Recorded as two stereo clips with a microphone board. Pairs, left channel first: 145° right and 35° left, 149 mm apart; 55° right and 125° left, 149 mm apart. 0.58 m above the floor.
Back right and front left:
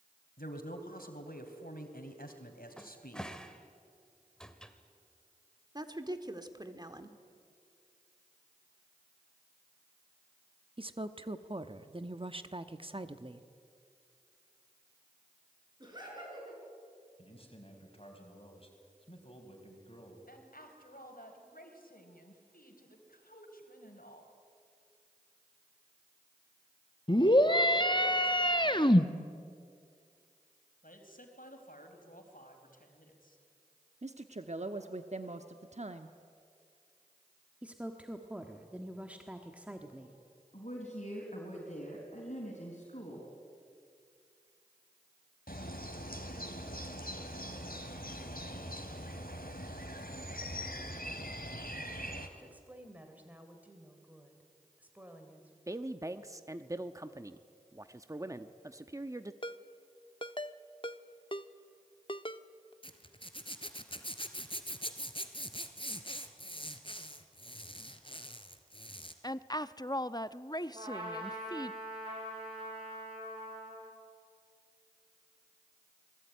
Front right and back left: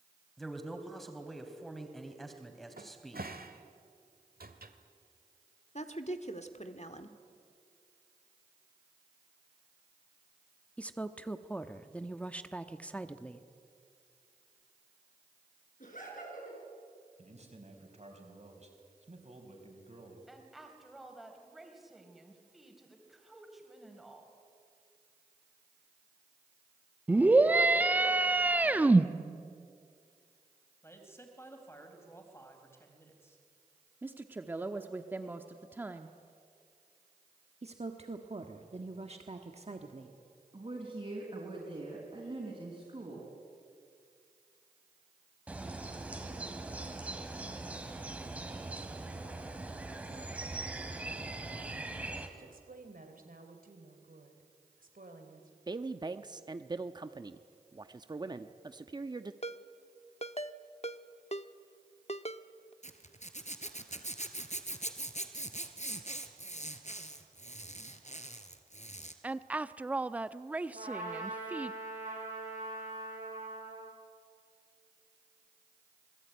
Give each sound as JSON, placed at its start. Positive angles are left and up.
{"t": 0.4, "sound": "a man speaking", "azimuth_deg": -145, "distance_m": 3.0}
{"t": 2.8, "sound": "a cupboard door", "azimuth_deg": 130, "distance_m": 1.6}
{"t": 5.8, "sound": "a woman speaking", "azimuth_deg": -25, "distance_m": 1.6}
{"t": 10.8, "sound": "a woman speaking", "azimuth_deg": 20, "distance_m": 1.0}
{"t": 15.8, "sound": "laughter", "azimuth_deg": -25, "distance_m": 7.5}
{"t": 17.2, "sound": "a man speaking", "azimuth_deg": 165, "distance_m": 4.5}
{"t": 20.3, "sound": "a woman speaking", "azimuth_deg": -145, "distance_m": 3.5}
{"t": 27.1, "sound": "a scream", "azimuth_deg": -165, "distance_m": 1.0}
{"t": 30.8, "sound": "a man speaking", "azimuth_deg": -130, "distance_m": 4.0}
{"t": 34.0, "sound": "a woman speaking", "azimuth_deg": 50, "distance_m": 0.9}
{"t": 37.6, "sound": "a woman speaking", "azimuth_deg": 110, "distance_m": 1.4}
{"t": 40.5, "sound": "a woman speaking", "azimuth_deg": 175, "distance_m": 4.5}
{"t": 45.5, "sound": "a bird", "azimuth_deg": -155, "distance_m": 2.5}
{"t": 52.4, "sound": "a woman speaking", "azimuth_deg": 115, "distance_m": 3.0}
{"t": 55.7, "sound": "a woman speaking", "azimuth_deg": 85, "distance_m": 0.7}
{"t": 59.4, "sound": "a ringtone", "azimuth_deg": -95, "distance_m": 0.7}
{"t": 62.8, "sound": "a zipper", "azimuth_deg": -95, "distance_m": 1.6}
{"t": 69.2, "sound": "a woman speaking", "azimuth_deg": -165, "distance_m": 0.6}
{"t": 70.7, "sound": "a trumpet", "azimuth_deg": 90, "distance_m": 5.5}